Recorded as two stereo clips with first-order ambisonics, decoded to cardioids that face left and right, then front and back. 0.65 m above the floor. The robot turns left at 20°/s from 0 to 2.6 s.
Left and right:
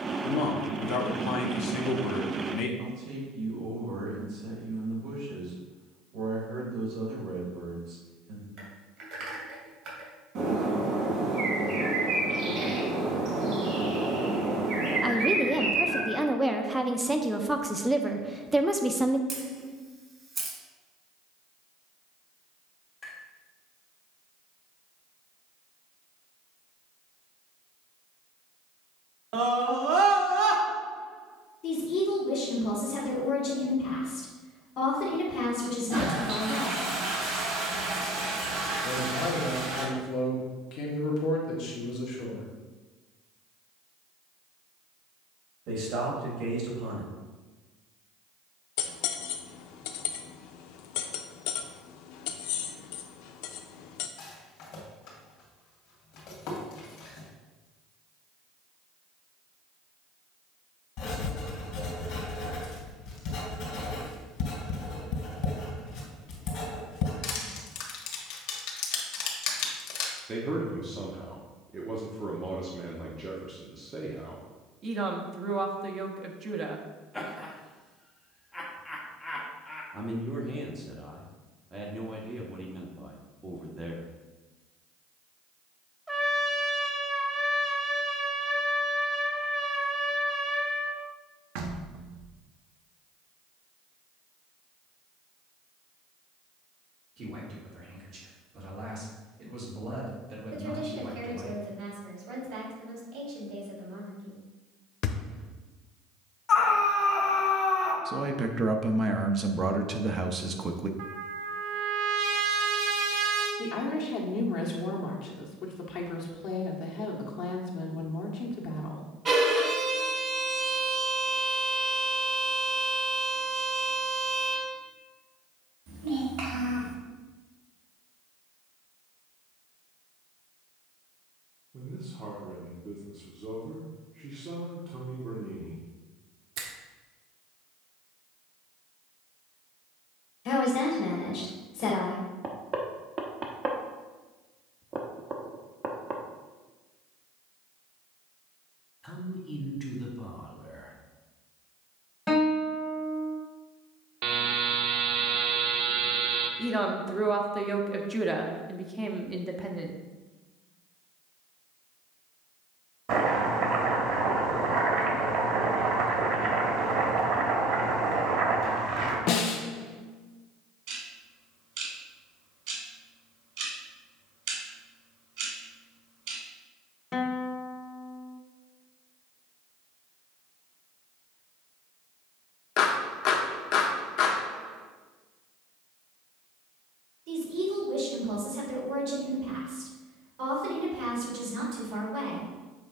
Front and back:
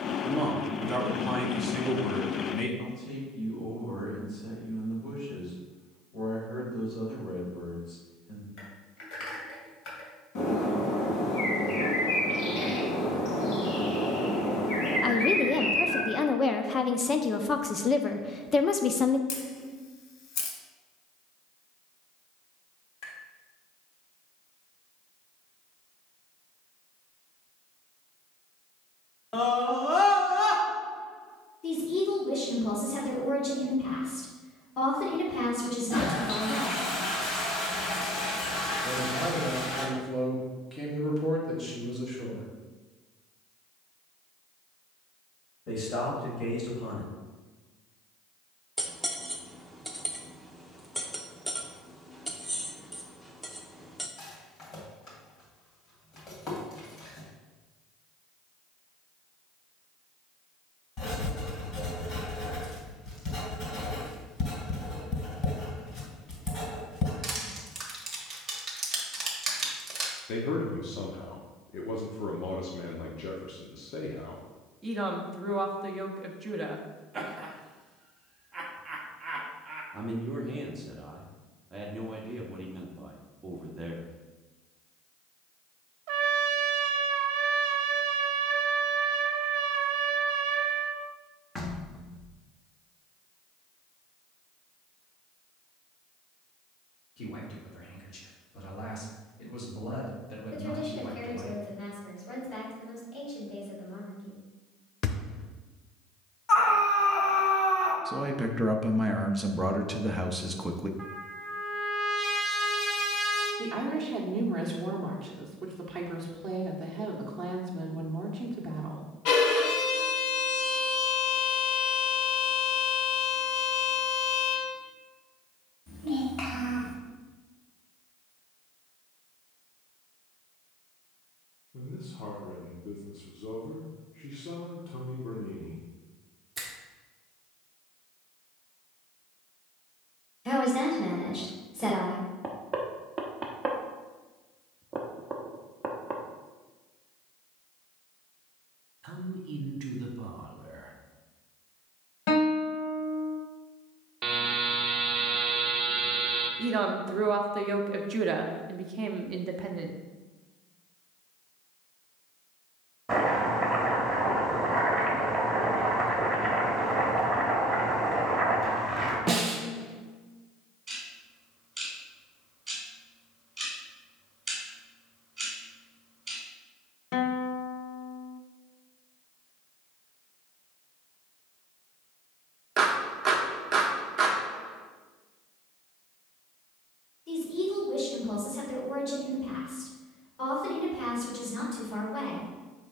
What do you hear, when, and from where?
0.2 s a man speaking: 110° left, 1.2 m; by 2.7 s 60° left, 1.2 m
2.8 s a man speaking: 50° right, 2.5 m
8.6 s typing on a keyboard: 45° right, 2.5 m
10.3 s a bird: 40° right, 2.5 m
15.0 s a woman speaking: 10° right, 0.5 m
19.3 s a camera shutter: 20° right, 1.3 m
23.0 s tapping: 15° left, 1.8 m
29.3 s a scream: 70° right, 2 m
31.6 s a woman speaking: 50° left, 1.9 m
35.9 s a toilet flushing: 45° right, 3 m
38.8 s a man speaking: 80° left, 1.6 m
45.7 s a man speaking: 55° right, 3 m
48.8 s cutlery clinking: 90° left, 0.6 m
54.2 s a rattle: 60° left, 2 m
61.0 s writing: 60° left, 3 m
67.2 s crushing: 105° left, 1.4 m
70.3 s a man speaking: 20° right, 0.9 m
74.8 s a woman speaking: 110° right, 0.8 m
77.1 s laughter: 165° left, 1.1 m
79.9 s a man speaking: 135° right, 1.1 m
86.1 s a trumpet: 175° right, 0.6 m
91.5 s knocking: 80° right, 1.1 m
97.2 s a man speaking: 45° right, 2.0 m
100.5 s a woman speaking: 60° right, 3 m
105.0 s a thud: 50° left, 0.8 m
106.5 s a scream: 45° left, 1.4 m
108.0 s a man speaking: 105° right, 0.5 m
111.0 s a trumpet: 90° right, 1.5 m
113.6 s a woman speaking: 115° left, 1.4 m
119.2 s a violin: 20° right, 1.5 m
125.9 s a child speaking: 60° right, 3 m
131.7 s a man speaking: 30° right, 1.1 m
136.6 s a finger snap: 100° right, 1.2 m
140.4 s a woman speaking: 70° left, 2.5 m
142.4 s knocking: 125° right, 0.9 m
149.0 s a man speaking: 175° left, 1.2 m
152.3 s a guitar: 5° left, 1.5 m
154.2 s a buzzer: 120° right, 0.8 m
156.6 s a woman speaking: 170° right, 0.8 m
163.1 s chopping: 105° right, 1.6 m
169.3 s a snare drum: 105° left, 0.9 m
170.9 s ticking: 100° right, 2.0 m
177.1 s a guitar: 20° left, 0.7 m
182.8 s a clap: 115° left, 1.3 m
187.3 s a woman speaking: 60° right, 3 m